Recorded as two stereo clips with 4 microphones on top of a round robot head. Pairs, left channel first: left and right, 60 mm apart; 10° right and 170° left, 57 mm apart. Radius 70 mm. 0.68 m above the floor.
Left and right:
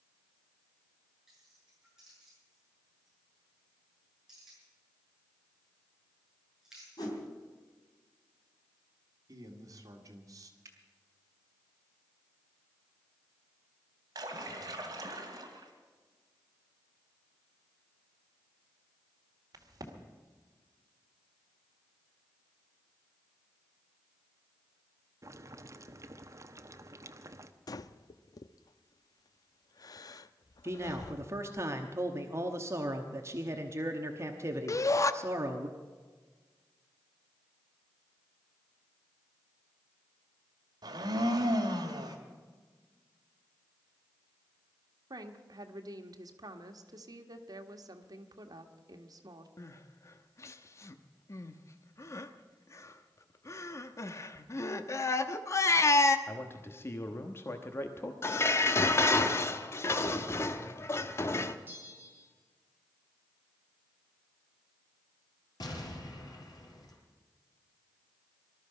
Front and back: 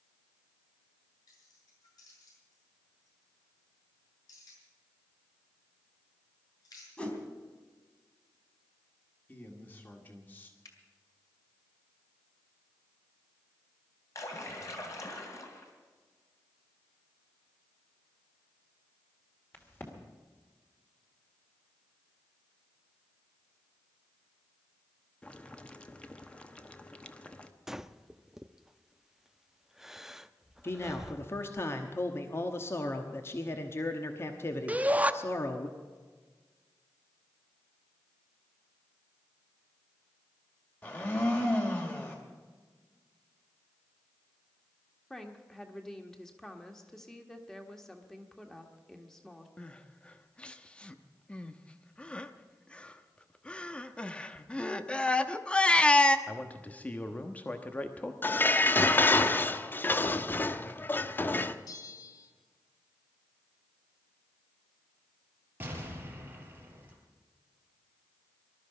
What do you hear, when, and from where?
1.3 s keys jangling: 5° right, 7 m
7.0 s a whoosh: 60° left, 3.5 m
9.3 s a man speaking: 70° right, 2.5 m
10.7 s a finger snap: 40° right, 2 m
14.2 s a splash: 55° right, 2.5 m
19.5 s a crack: 70° right, 2 m
25.2 s boiling: 75° right, 1.0 m
27.7 s breathing: 90° left, 0.6 m
30.6 s a man speaking: 50° right, 1.1 m
34.7 s a shout: 110° left, 0.9 m
40.8 s a blender: 70° right, 2 m
45.1 s a woman speaking: 90° right, 1.5 m
49.6 s crying: 60° left, 1.0 m
56.3 s a man speaking: 50° left, 1.1 m
58.2 s dishes clattering: 45° left, 0.9 m
61.7 s a bell: 25° right, 2 m
65.6 s an explosion: 115° left, 4 m